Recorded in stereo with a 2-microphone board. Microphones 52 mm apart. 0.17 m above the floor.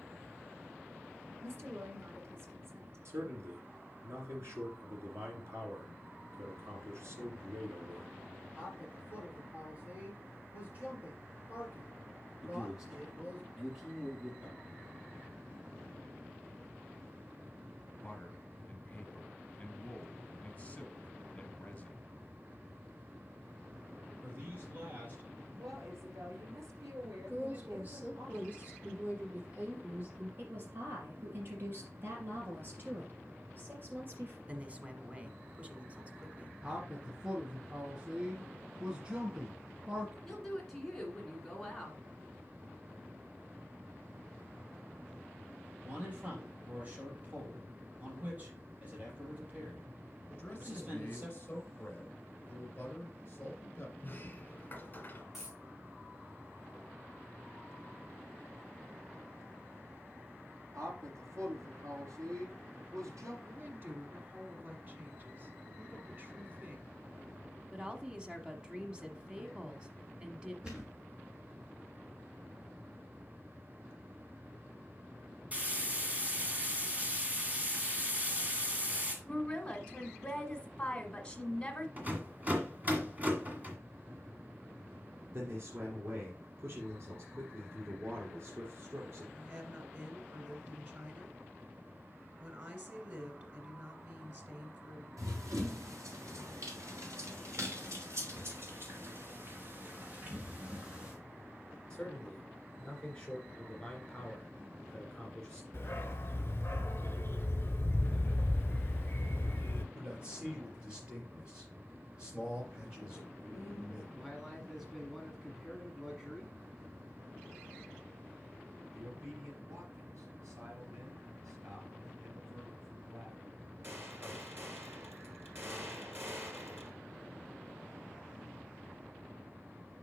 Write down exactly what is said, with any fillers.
Mister Roy nodded his consent. Certainly, nothing short of the divine power could accomplish so great a work. Up at the foot of the palisade was jumping, barking. But it was... And King moved it up. Butter and paper and wool and silk and resin. For these last... Well, Isabel, you must be aware... Girls wore silk waist embroidered with avenues, and it was I who introduced that novelist to it. Six months before... Then they swam away, pushing themselves quickly. Up at the foot of the palisade was jumping, barking. He'll do it to you when you go out. One in front bore a short pole, on which, as it afterwards appeared, the dress suspended soaked bread, a little butter, salt, and pepper. Up at the foot of the palisade was jumping into the whole life changes. Look at the true thing. But all these are but dreams and fables, and did we? Marilla turned red as fire, but she never... Then they swam away, pushing themselves quickly through the water with swift strokes. I have not been or lived in China. When I say lived, I do not mean staying for a week. Certainly, nothing short of divine power could accomplish not see with distinctness. Small patches of green. My life has been one of comparative luxury. The obedient Watkins sidled in, stopped, and averted from black.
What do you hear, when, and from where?
1.4 s a woman speaking: 50° right (ahead or behind), 2.0 m
3.0 s a man speaking: 60° right (ahead or behind), 2 m
8.5 s a man speaking: 30° right (ahead or behind), 4.5 m
12.4 s a man speaking: 5° right (ahead or behind), 5 m
18.0 s a man speaking: 25° left (ahead or behind), 1.1 m
24.2 s a man speaking: 35° right (ahead or behind), 4.5 m
25.6 s a woman speaking: 70° right (ahead or behind), 3 m
27.3 s a woman speaking: 30° right (ahead or behind), 4.5 m
30.4 s a woman speaking: 45° right (ahead or behind), 3.5 m
34.5 s a man speaking: 25° right (ahead or behind), 1.1 m
36.6 s a man speaking: 20° right (ahead or behind), 2 m
40.2 s a woman speaking: 5° left (ahead or behind), 2.5 m
45.8 s a man speaking: 30° right (ahead or behind), 4.5 m
50.3 s a man speaking: 30° left (ahead or behind), 2.5 m
54.0 s a sliding door: 35° left (ahead or behind), 1.4 m
55.3 s a dropped coin: 5° right (ahead or behind), 2.5 m
60.7 s a man speaking: 75° right (ahead or behind), 4 m
63.4 s a woman speaking: 40° right (ahead or behind), 1.3 m
67.7 s a woman speaking: 20° right (ahead or behind), 1.1 m
70.6 s a thud: 15° right (ahead or behind), 3 m
75.5 s frying: 30° right (ahead or behind), 1.8 m
79.2 s a woman speaking: 20° left (ahead or behind), 1.2 m
82.0 s a rattle: 35° right (ahead or behind), 1.8 m
85.3 s a man speaking: 55° right (ahead or behind), 2.5 m
89.3 s a woman speaking: 40° right (ahead or behind), 2 m
95.2 s running footsteps: 85° right, 3.5 m; by 101.2 s 20° right (ahead or behind), 3 m
101.9 s a man speaking: 20° left (ahead or behind), 3 m
105.7 s a dog barking: 45° left (ahead or behind), 1.1 m
110.0 s a man speaking: 20° right (ahead or behind), 4.5 m
114.1 s a man speaking: 5° right (ahead or behind), 1.2 m
118.9 s a man speaking: 65° right (ahead or behind), 4 m
123.8 s a gunshot: 55° right (ahead or behind), 1.8 m